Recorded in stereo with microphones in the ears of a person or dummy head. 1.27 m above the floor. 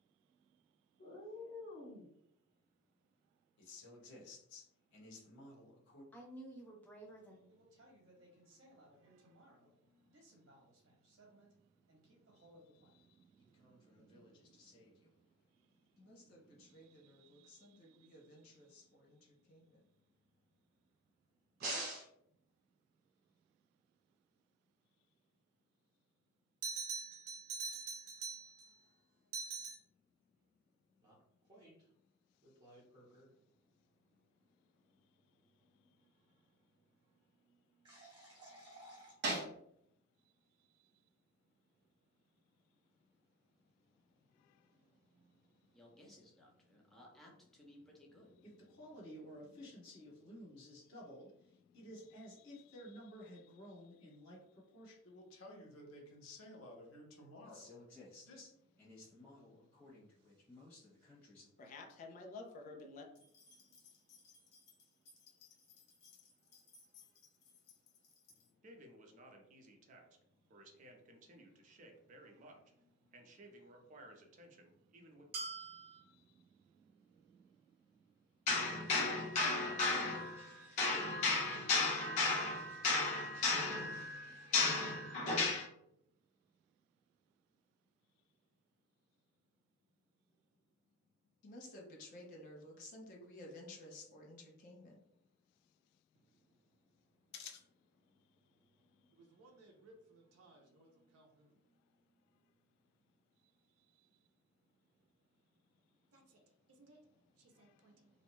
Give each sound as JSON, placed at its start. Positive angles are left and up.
{"t": 1.0, "sound": "a cat meowing", "side_deg": 50, "distance_m": 1.5}
{"t": 3.6, "sound": "a man speaking", "side_deg": 80, "distance_m": 1.2}
{"t": 6.1, "sound": "a woman speaking", "side_deg": 10, "distance_m": 0.6}
{"t": 7.5, "sound": "a man speaking", "side_deg": -65, "distance_m": 0.8}
{"t": 13.4, "sound": "a man speaking", "side_deg": 30, "distance_m": 1.2}
{"t": 16.0, "sound": "a woman speaking", "side_deg": 70, "distance_m": 1.5}
{"t": 21.6, "sound": "a crack", "side_deg": -50, "distance_m": 1.2}
{"t": 26.6, "sound": "a bell", "side_deg": -80, "distance_m": 0.8}
{"t": 31.0, "sound": "a man speaking", "side_deg": -30, "distance_m": 0.9}
{"t": 37.9, "sound": "a running tap", "side_deg": -25, "distance_m": 0.7}
{"t": 39.2, "sound": "hammering", "side_deg": -60, "distance_m": 0.6}
{"t": 45.7, "sound": "a man speaking", "side_deg": 10, "distance_m": 0.7}
{"t": 48.4, "sound": "a man speaking", "side_deg": 60, "distance_m": 1.5}
{"t": 55.0, "sound": "a man speaking", "side_deg": 75, "distance_m": 0.9}
{"t": 57.4, "sound": "a man speaking", "side_deg": 20, "distance_m": 1.2}
{"t": 61.6, "sound": "a man speaking", "side_deg": 50, "distance_m": 0.7}
{"t": 63.1, "sound": "keys jangling", "side_deg": 70, "distance_m": 1.5}
{"t": 68.6, "sound": "a man speaking", "side_deg": -40, "distance_m": 0.6}
{"t": 75.3, "sound": "a bell", "side_deg": -50, "distance_m": 0.5}
{"t": 78.5, "sound": "hammering", "side_deg": 45, "distance_m": 1.1}
{"t": 91.4, "sound": "a woman speaking", "side_deg": 50, "distance_m": 0.8}
{"t": 97.3, "sound": "a camera shutter", "side_deg": 70, "distance_m": 0.6}
{"t": 99.1, "sound": "a man speaking", "side_deg": -80, "distance_m": 0.5}
{"t": 106.1, "sound": "a woman speaking", "side_deg": -75, "distance_m": 0.6}